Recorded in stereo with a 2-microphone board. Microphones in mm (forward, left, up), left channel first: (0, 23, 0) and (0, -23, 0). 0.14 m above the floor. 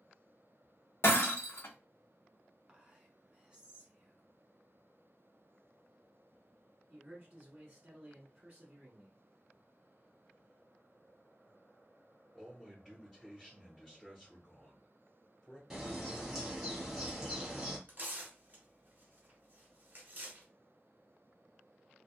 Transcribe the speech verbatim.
miss you. He urged his way steadily and perseveringly. All my dubitation and distress were gone. For up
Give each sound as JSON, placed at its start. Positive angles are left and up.
{"t": 1.0, "sound": "breaking glass", "side_deg": 65, "distance_m": 0.8}
{"t": 2.7, "sound": "whispering", "side_deg": -20, "distance_m": 1.1}
{"t": 6.9, "sound": "a man speaking", "side_deg": -20, "distance_m": 1.2}
{"t": 12.3, "sound": "a man speaking", "side_deg": 5, "distance_m": 1.5}
{"t": 15.7, "sound": "a bird", "side_deg": -5, "distance_m": 1.5}
{"t": 17.9, "sound": "tearing paper", "side_deg": -35, "distance_m": 1.5}